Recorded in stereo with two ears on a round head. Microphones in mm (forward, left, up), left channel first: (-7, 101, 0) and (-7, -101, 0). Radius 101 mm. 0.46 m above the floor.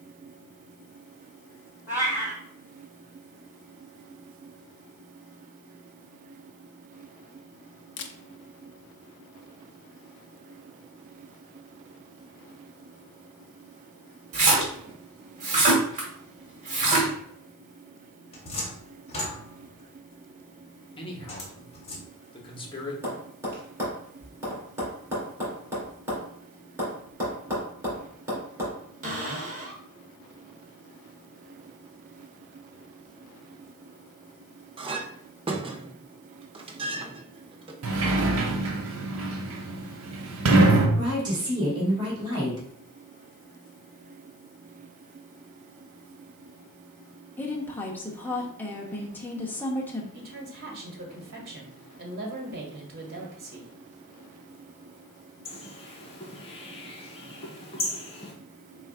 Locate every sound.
1.9 s a cat meowing: 10° right (ahead or behind), 1.7 m
8.0 s a camera shutter: 55° left (ahead or behind), 0.5 m
14.3 s a splash: 35° right (ahead or behind), 1.6 m
18.3 s a cupboard door: 30° left (ahead or behind), 1.4 m
21.0 s a man speaking: 25° left (ahead or behind), 1.0 m
23.0 s tapping: 10° right (ahead or behind), 2.5 m
29.0 s a cupboard door: 35° right (ahead or behind), 1.4 m
34.8 s a clink: 25° right (ahead or behind), 0.6 m
37.8 s a sliding door: 60° right (ahead or behind), 0.9 m
41.0 s a woman speaking: 20° right (ahead or behind), 2 m
47.4 s a woman speaking: 10° left (ahead or behind), 0.7 m
50.1 s a woman speaking: 45° right (ahead or behind), 1.6 m
55.5 s a bird: 25° left (ahead or behind), 0.9 m